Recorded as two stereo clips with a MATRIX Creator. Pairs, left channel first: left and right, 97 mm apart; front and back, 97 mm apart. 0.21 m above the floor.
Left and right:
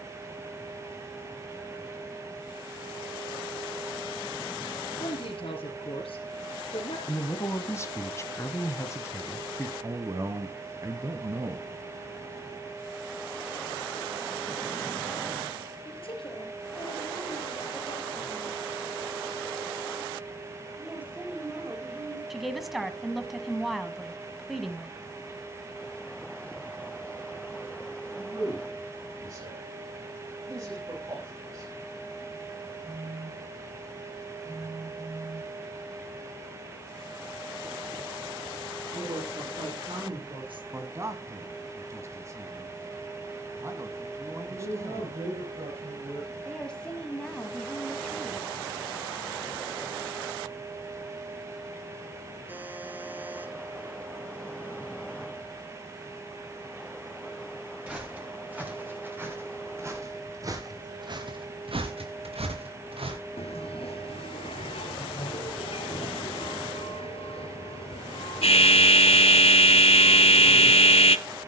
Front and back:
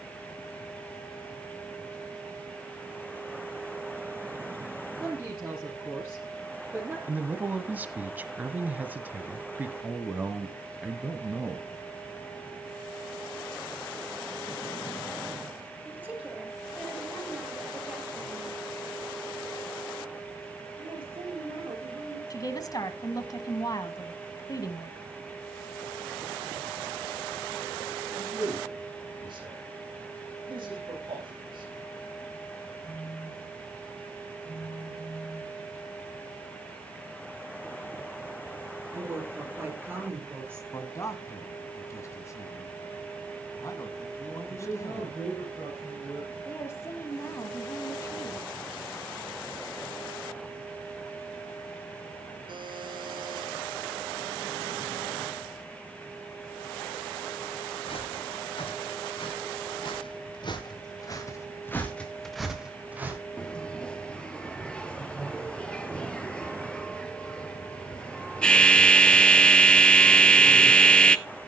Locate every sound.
5.0 s a woman speaking: 100° left, 4 m
7.1 s a man speaking: 125° left, 1.3 m
9.8 s a man speaking: 105° right, 1.2 m
15.8 s a woman speaking: 110° left, 4.5 m
20.8 s a woman speaking: 165° right, 5.5 m
22.3 s a woman speaking: straight ahead, 1.5 m
28.1 s a man speaking: 140° right, 9.5 m
32.8 s a phone buzzing: 150° right, 7 m
38.9 s a woman speaking: 115° right, 4 m
40.7 s a man speaking: 40° right, 1.9 m
44.5 s a man speaking: 90° right, 5.5 m
46.5 s a woman speaking: 20° left, 1.4 m
52.5 s a buzzer: 160° right, 2 m
57.9 s footsteps: 10° right, 6.5 m; by 63.2 s 110° right, 3 m
63.4 s a bell: 80° left, 0.6 m